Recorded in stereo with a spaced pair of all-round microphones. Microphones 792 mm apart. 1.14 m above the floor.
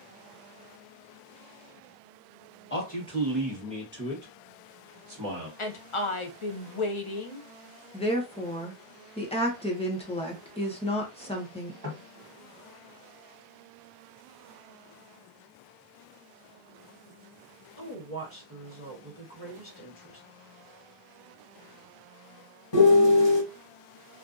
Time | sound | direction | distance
2.7 | a man speaking | 15° left (ahead or behind) | 1.4 m
5.6 | a woman speaking | 45° left (ahead or behind) | 0.6 m
7.9 | a woman speaking | 10° left (ahead or behind) | 0.7 m
11.8 | knocking | 30° right (ahead or behind) | 1.1 m
17.8 | a woman speaking | 15° left (ahead or behind) | 1.4 m
22.7 | a piano | 40° left (ahead or behind) | 0.6 m